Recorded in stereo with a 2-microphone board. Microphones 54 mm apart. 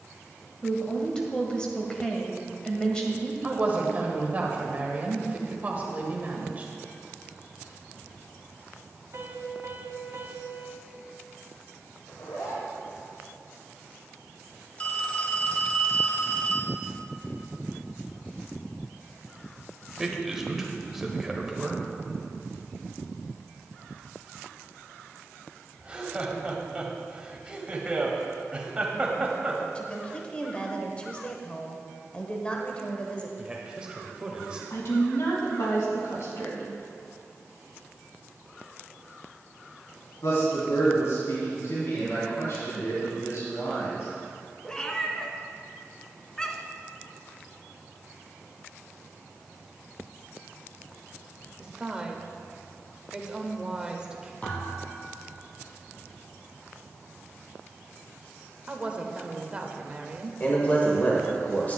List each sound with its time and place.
0.6 s a woman speaking: 15° left (ahead or behind), 1.7 m
3.4 s a woman speaking: 35° right (ahead or behind), 1.5 m
9.1 s a piano: 70° right (ahead or behind), 1.6 m
12.1 s a zipper: 70° left (ahead or behind), 2.5 m
14.8 s a phone ringing: 30° left (ahead or behind), 1.3 m
20.0 s a man speaking: 10° right (ahead or behind), 1.5 m
25.8 s laughter: 20° right (ahead or behind), 1.6 m
29.8 s a woman speaking: 20° left (ahead or behind), 1.0 m
33.4 s a man speaking: 20° right (ahead or behind), 1.3 m
34.7 s a woman speaking: 70° left (ahead or behind), 2.5 m
40.2 s a man speaking: 60° left (ahead or behind), 2.5 m
44.6 s a cat meowing: 15° left (ahead or behind), 1.0 m
51.6 s a woman speaking: 20° right (ahead or behind), 0.9 m
54.4 s a thud: 30° left (ahead or behind), 3.5 m
58.7 s a woman speaking: 25° right (ahead or behind), 0.9 m
60.4 s a man speaking: 30° left (ahead or behind), 1.5 m